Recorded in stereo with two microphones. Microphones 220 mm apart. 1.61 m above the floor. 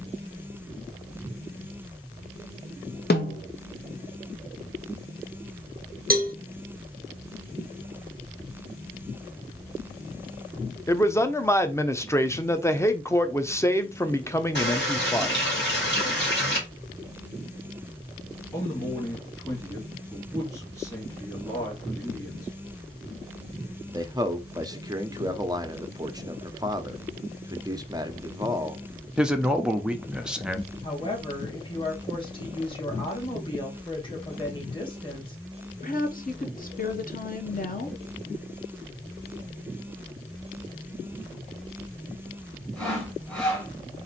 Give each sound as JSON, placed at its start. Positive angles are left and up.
{"t": 3.1, "sound": "a snare drum", "side_deg": 50, "distance_m": 1.0}
{"t": 6.1, "sound": "a cowbell", "side_deg": -45, "distance_m": 0.5}
{"t": 10.9, "sound": "a man speaking", "side_deg": 10, "distance_m": 0.6}
{"t": 14.6, "sound": "a running tap", "side_deg": 50, "distance_m": 2.0}
{"t": 18.5, "sound": "a man speaking", "side_deg": 10, "distance_m": 2.5}
{"t": 23.9, "sound": "a man speaking", "side_deg": -15, "distance_m": 0.6}
{"t": 29.2, "sound": "a man speaking", "side_deg": -5, "distance_m": 0.5}
{"t": 30.8, "sound": "a woman speaking", "side_deg": 20, "distance_m": 2.0}
{"t": 35.8, "sound": "a woman speaking", "side_deg": 40, "distance_m": 1.0}
{"t": 42.8, "sound": "sawing", "side_deg": 5, "distance_m": 2.0}